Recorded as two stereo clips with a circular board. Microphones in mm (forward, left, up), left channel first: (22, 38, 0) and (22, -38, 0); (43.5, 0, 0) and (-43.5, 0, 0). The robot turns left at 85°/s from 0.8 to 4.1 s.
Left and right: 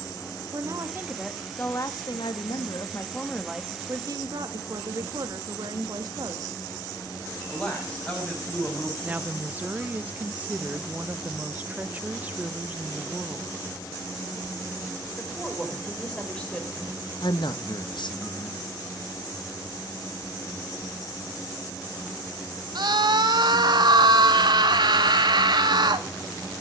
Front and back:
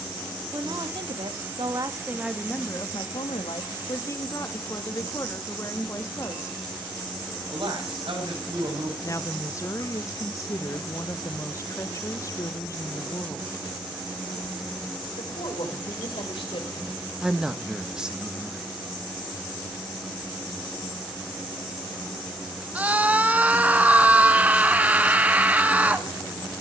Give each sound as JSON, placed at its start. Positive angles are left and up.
{"t": 0.5, "sound": "a woman speaking", "azimuth_deg": -135, "distance_m": 2.0}
{"t": 7.5, "sound": "a man speaking", "azimuth_deg": 165, "distance_m": 7.0}
{"t": 9.0, "sound": "a woman speaking", "azimuth_deg": -30, "distance_m": 0.6}
{"t": 15.2, "sound": "a woman speaking", "azimuth_deg": 15, "distance_m": 4.5}
{"t": 17.2, "sound": "a man speaking", "azimuth_deg": 100, "distance_m": 1.3}
{"t": 22.8, "sound": "a scream", "azimuth_deg": -105, "distance_m": 2.0}